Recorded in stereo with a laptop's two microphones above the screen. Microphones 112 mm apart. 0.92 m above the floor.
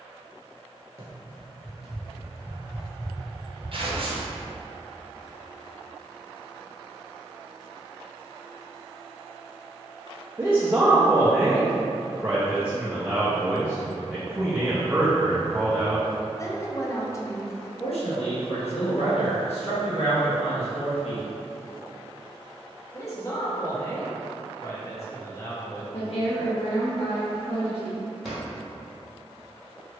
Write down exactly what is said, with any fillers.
This is awful, Hank!" cried Vixen in a loud voice, and Queen Anne heard her and called out, "Then he went out to meet them." Fortunately for his little brother, he struck the ground upon his four feet. "This is awful, Hank!" cried Vixen in a loud voice. When Anne heard Brown cry, he fled to see him.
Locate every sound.
1.0 s running footsteps: 25° right (ahead or behind), 1.0 m; by 4.0 s 45° left (ahead or behind), 1.5 m
3.7 s tearing paper: 55° right (ahead or behind), 0.6 m
10.4 s a man speaking: 15° right (ahead or behind), 0.5 m
16.4 s a woman speaking: 30° left (ahead or behind), 0.5 m
17.8 s a man speaking: 65° left (ahead or behind), 1.2 m
22.9 s a man speaking: 25° left (ahead or behind), 0.7 m
25.9 s a woman speaking: 70° left (ahead or behind), 1.2 m
28.2 s a drawer: centre (ahead or behind), 1.5 m